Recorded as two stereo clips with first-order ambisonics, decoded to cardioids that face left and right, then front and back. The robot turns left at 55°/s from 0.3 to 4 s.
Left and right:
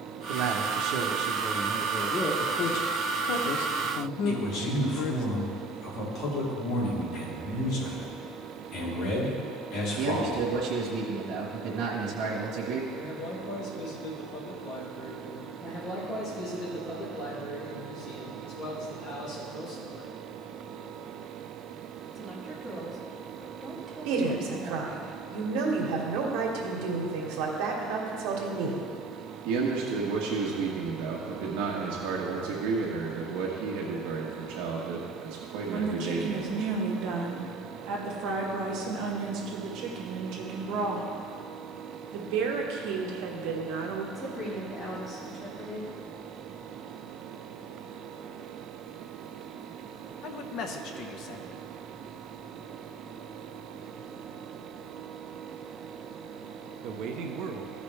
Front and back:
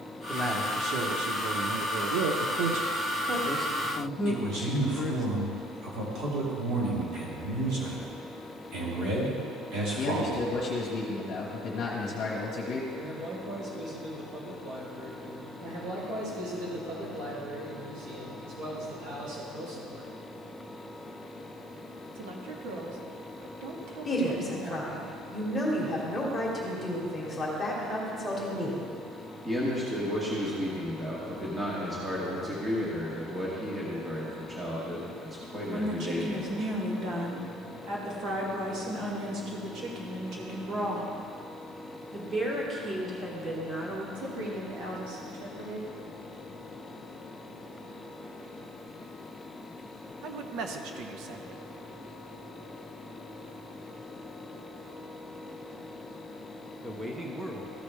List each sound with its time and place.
0.3 s a man speaking: 90° right, 0.8 m; by 5.2 s 65° left, 0.8 m
4.2 s a man speaking: 135° left, 2.5 m
10.0 s a man speaking: 45° right, 1.2 m
12.9 s a man speaking: 120° left, 1.8 m
15.6 s a man speaking: 140° left, 3.5 m
22.1 s a woman speaking: straight behind, 1.5 m
24.1 s a woman speaking: 80° right, 1.4 m
29.4 s a man speaking: 100° right, 1.1 m
35.7 s a woman speaking: 125° right, 1.6 m
42.1 s a woman speaking: 95° right, 1.3 m
44.1 s a woman speaking: 165° left, 2 m
50.2 s a man speaking: 135° left, 0.7 m
56.8 s a man speaking: 100° right, 0.8 m